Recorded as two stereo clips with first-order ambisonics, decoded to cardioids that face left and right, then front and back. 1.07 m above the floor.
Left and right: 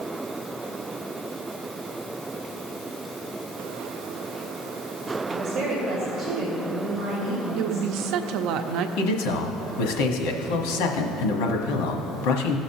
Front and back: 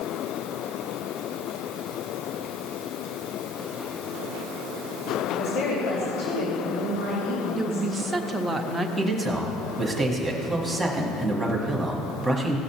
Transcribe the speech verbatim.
It would be such a lot, and I'd eat its own, with Stacy a close second and a rubber pillow, brushing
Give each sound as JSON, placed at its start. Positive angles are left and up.
{"t": 5.3, "sound": "a woman speaking", "azimuth_deg": -40, "distance_m": 1.8}
{"t": 7.6, "sound": "a woman speaking", "azimuth_deg": -100, "distance_m": 0.6}
{"t": 9.0, "sound": "a man speaking", "azimuth_deg": 90, "distance_m": 1.3}